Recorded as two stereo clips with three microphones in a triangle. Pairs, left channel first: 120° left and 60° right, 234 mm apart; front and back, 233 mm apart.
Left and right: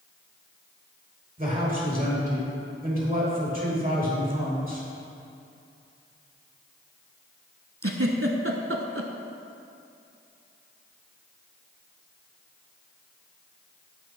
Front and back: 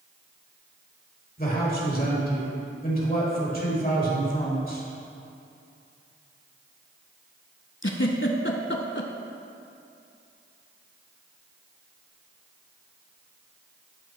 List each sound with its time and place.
1.4 s a man speaking: 30° right, 1.9 m
7.8 s a giggle: 35° right, 0.7 m